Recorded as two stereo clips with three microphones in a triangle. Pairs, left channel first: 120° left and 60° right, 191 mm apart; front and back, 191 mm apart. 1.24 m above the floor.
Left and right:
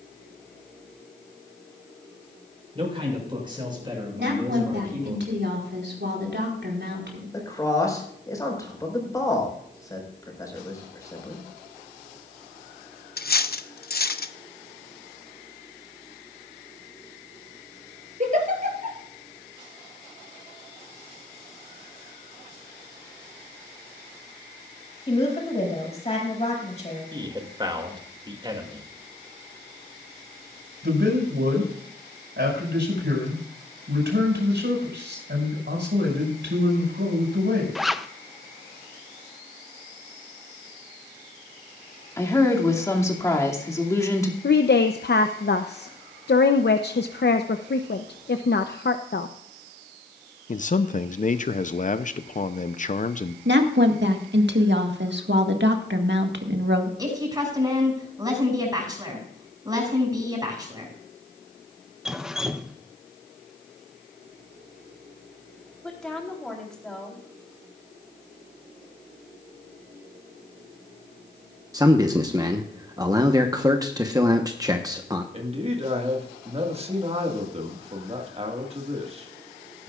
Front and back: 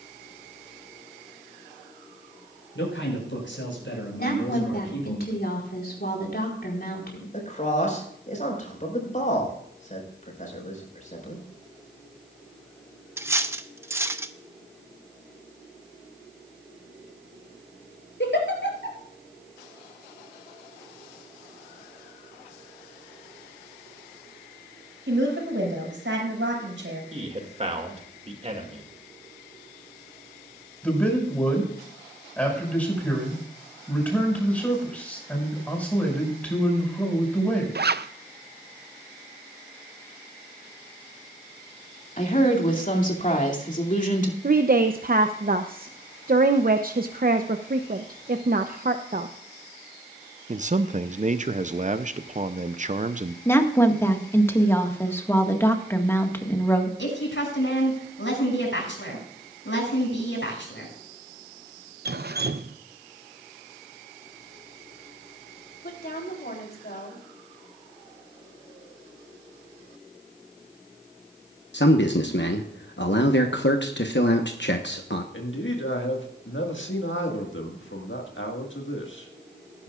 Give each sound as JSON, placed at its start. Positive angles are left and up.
{"t": 2.8, "sound": "a man speaking", "azimuth_deg": 0, "distance_m": 6.0}
{"t": 4.2, "sound": "a woman speaking", "azimuth_deg": -35, "distance_m": 4.5}
{"t": 7.3, "sound": "a man speaking", "azimuth_deg": 50, "distance_m": 5.0}
{"t": 13.2, "sound": "cutlery clinking", "azimuth_deg": 105, "distance_m": 0.6}
{"t": 18.2, "sound": "a giggle", "azimuth_deg": -10, "distance_m": 3.5}
{"t": 25.1, "sound": "a woman speaking", "azimuth_deg": 175, "distance_m": 6.0}
{"t": 27.1, "sound": "a man speaking", "azimuth_deg": -125, "distance_m": 2.0}
{"t": 30.8, "sound": "a man speaking", "azimuth_deg": -85, "distance_m": 5.5}
{"t": 37.8, "sound": "a zipper", "azimuth_deg": -150, "distance_m": 0.5}
{"t": 42.2, "sound": "a woman speaking", "azimuth_deg": 45, "distance_m": 2.5}
{"t": 44.4, "sound": "a woman speaking", "azimuth_deg": 145, "distance_m": 0.7}
{"t": 50.5, "sound": "a man speaking", "azimuth_deg": 150, "distance_m": 0.5}
{"t": 53.5, "sound": "a woman speaking", "azimuth_deg": -80, "distance_m": 1.7}
{"t": 57.0, "sound": "a woman speaking", "azimuth_deg": 10, "distance_m": 7.5}
{"t": 62.0, "sound": "dripping", "azimuth_deg": -145, "distance_m": 0.6}
{"t": 65.8, "sound": "a woman speaking", "azimuth_deg": 35, "distance_m": 3.5}
{"t": 71.7, "sound": "a man speaking", "azimuth_deg": 10, "distance_m": 1.0}
{"t": 75.3, "sound": "a man speaking", "azimuth_deg": 0, "distance_m": 1.8}